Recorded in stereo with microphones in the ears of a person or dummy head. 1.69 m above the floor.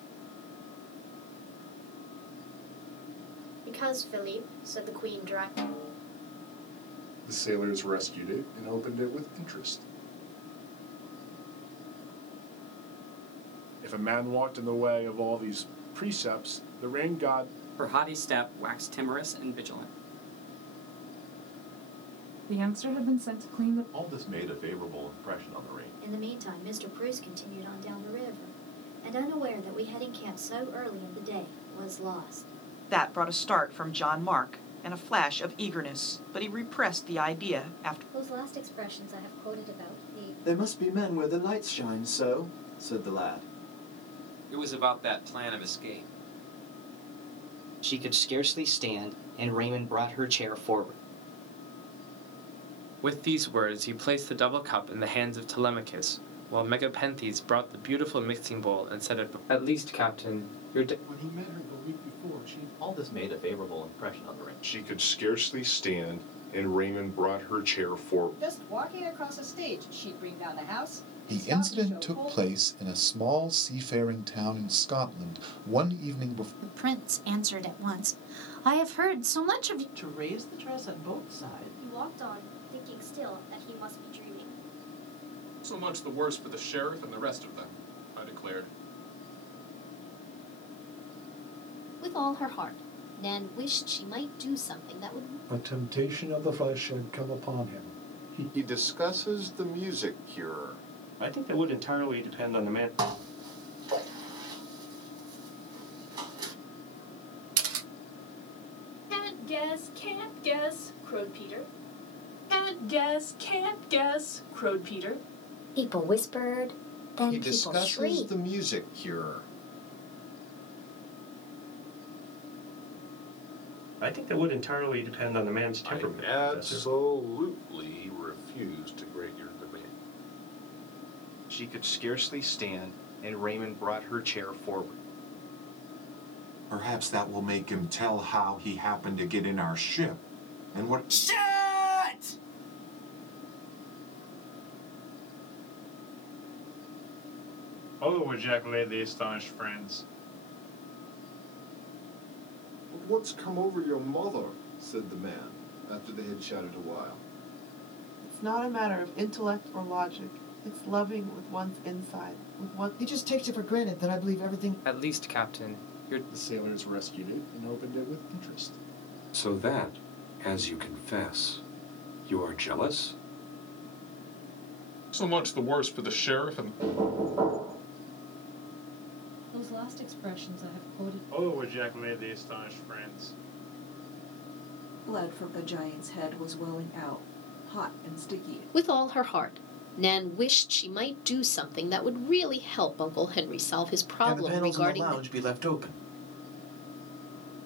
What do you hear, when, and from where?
3.7 s a woman speaking: 55° right (ahead or behind), 1.4 m
5.6 s a snare drum: 50° left (ahead or behind), 0.8 m
7.2 s a man speaking: 45° right (ahead or behind), 1.2 m
13.8 s a man speaking: 35° right (ahead or behind), 0.5 m
17.8 s a man speaking: 55° right (ahead or behind), 0.5 m
22.5 s a woman speaking: 65° right (ahead or behind), 0.5 m
23.9 s a man speaking: 40° right (ahead or behind), 1.3 m
26.0 s a woman speaking: 75° right (ahead or behind), 1.1 m
32.9 s a man speaking: 5° left (ahead or behind), 0.5 m
38.1 s a woman speaking: 40° right (ahead or behind), 1.1 m
40.5 s a man speaking: 60° left (ahead or behind), 0.8 m
44.5 s a man speaking: 50° right (ahead or behind), 0.7 m
47.8 s a man speaking: 40° right (ahead or behind), 0.6 m
53.0 s a man speaking: 65° right (ahead or behind), 0.5 m
59.5 s a man speaking: 80° left, 0.8 m
61.0 s a man speaking: 45° right (ahead or behind), 1.5 m
62.8 s a man speaking: 25° left (ahead or behind), 1.0 m
64.6 s a man speaking: 45° left (ahead or behind), 1.1 m
68.4 s a woman speaking: 15° right (ahead or behind), 1.1 m
71.3 s a man speaking: 30° right (ahead or behind), 0.7 m
76.6 s a woman speaking: 80° right, 0.6 m
80.0 s a woman speaking: 20° right (ahead or behind), 0.9 m
81.8 s a woman speaking: 55° right (ahead or behind), 1.4 m
85.6 s a man speaking: 65° right (ahead or behind), 1.2 m
92.0 s a woman speaking: 25° left (ahead or behind), 0.9 m
95.5 s a man speaking: 20° right (ahead or behind), 0.9 m
98.5 s a man speaking: 10° right (ahead or behind), 0.6 m
101.2 s a man speaking: 40° right (ahead or behind), 1.1 m
103.0 s dishes clattering: 25° right (ahead or behind), 1.1 m
107.6 s a camera shutter: 85° right, 0.9 m
109.1 s a woman speaking: 60° left (ahead or behind), 1.0 m
112.5 s a woman speaking: 80° left, 1.0 m
115.8 s a woman speaking: 20° left (ahead or behind), 0.7 m
117.3 s a man speaking: 55° left (ahead or behind), 1.1 m
124.0 s a man speaking: 45° right (ahead or behind), 1.3 m
125.8 s a man speaking: 25° left (ahead or behind), 0.7 m
131.5 s a man speaking: 15° left (ahead or behind), 0.7 m
136.7 s a man speaking: 45° right (ahead or behind), 1.4 m
141.1 s a shout: 65° left (ahead or behind), 1.0 m
148.0 s a man speaking: 10° left (ahead or behind), 1.0 m
152.9 s a man speaking: 45° right (ahead or behind), 0.8 m
158.2 s a woman speaking: 5° right (ahead or behind), 0.8 m
163.0 s a man speaking: 50° left (ahead or behind), 1.3 m
164.8 s a man speaking: 55° left (ahead or behind), 0.5 m
166.3 s a man speaking: 45° left (ahead or behind), 1.1 m
169.3 s a man speaking: 45° left (ahead or behind), 0.8 m
175.1 s a man speaking: 10° left (ahead or behind), 0.7 m
176.8 s knocking: 15° right (ahead or behind), 0.9 m
179.5 s a woman speaking: 35° right (ahead or behind), 0.8 m
181.3 s a man speaking: 20° right (ahead or behind), 0.6 m
185.1 s a woman speaking: 45° left (ahead or behind), 0.7 m
188.7 s a woman speaking: 45° left (ahead or behind), 0.6 m
194.2 s a man speaking: 50° right (ahead or behind), 1.1 m